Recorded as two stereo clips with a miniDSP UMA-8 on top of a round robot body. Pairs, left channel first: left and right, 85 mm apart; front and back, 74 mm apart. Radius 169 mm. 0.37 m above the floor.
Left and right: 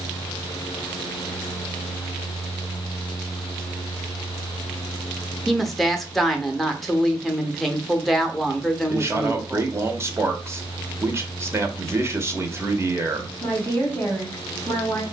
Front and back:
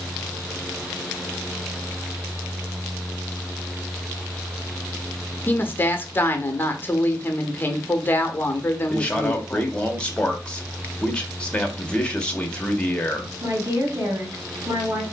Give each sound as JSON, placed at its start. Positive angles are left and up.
{"t": 5.5, "sound": "a woman speaking", "azimuth_deg": 5, "distance_m": 0.9}
{"t": 8.9, "sound": "a man speaking", "azimuth_deg": -65, "distance_m": 1.0}
{"t": 13.4, "sound": "a woman speaking", "azimuth_deg": 155, "distance_m": 1.8}